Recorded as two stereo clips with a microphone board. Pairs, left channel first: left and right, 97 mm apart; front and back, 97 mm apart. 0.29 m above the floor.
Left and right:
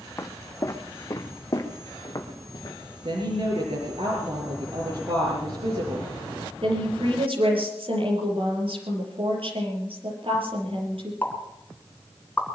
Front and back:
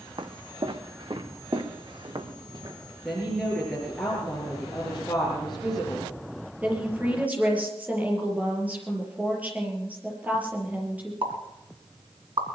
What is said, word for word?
Then he noted that the outline of the other's body was visible. Then he freed his wrists and ankle bones from the four chains that fastened him to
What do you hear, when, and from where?
0.2 s footsteps: 150° left, 1.0 m; by 2.8 s 140° left, 3 m
3.0 s a woman speaking: 90° right, 4 m
6.6 s a woman speaking: 105° right, 5.5 m
11.2 s a pop: 160° left, 2.5 m